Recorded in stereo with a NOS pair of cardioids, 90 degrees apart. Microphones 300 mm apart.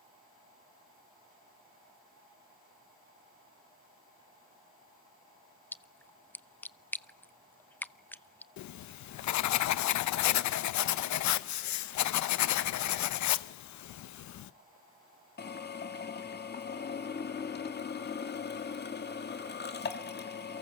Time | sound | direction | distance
5.7 | a splash | 5° left | 0.6 m
8.6 | writing | 70° left | 0.8 m
15.4 | a drill | 35° left | 2.0 m